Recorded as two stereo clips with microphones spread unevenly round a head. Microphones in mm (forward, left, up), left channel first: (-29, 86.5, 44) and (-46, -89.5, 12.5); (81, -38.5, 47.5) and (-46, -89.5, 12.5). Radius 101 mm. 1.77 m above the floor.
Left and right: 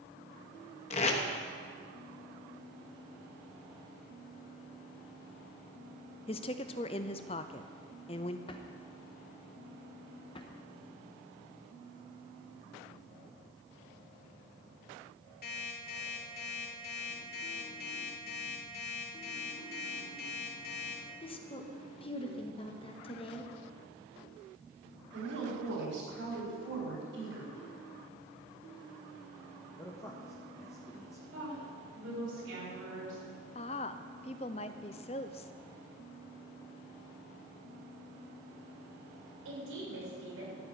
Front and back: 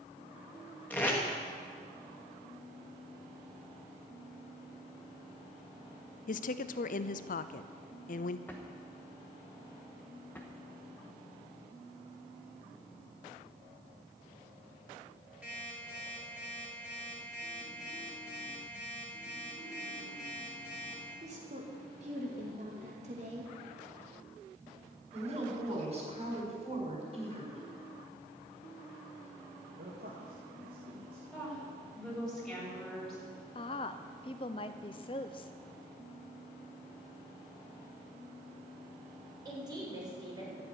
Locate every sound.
0.9 s tape being pulled: 80° left, 1.3 m
6.3 s a woman speaking: 25° left, 0.5 m
8.5 s a drawer: 70° left, 0.9 m
15.4 s an alarm clock: 110° left, 3.5 m
21.2 s a woman speaking: 140° left, 1.9 m
25.1 s a woman speaking: 115° right, 7 m
29.8 s a man speaking: 155° left, 1.6 m
31.3 s a woman speaking: 60° right, 8 m
33.5 s a woman speaking: 45° left, 0.5 m
39.5 s a woman speaking: 95° right, 7.5 m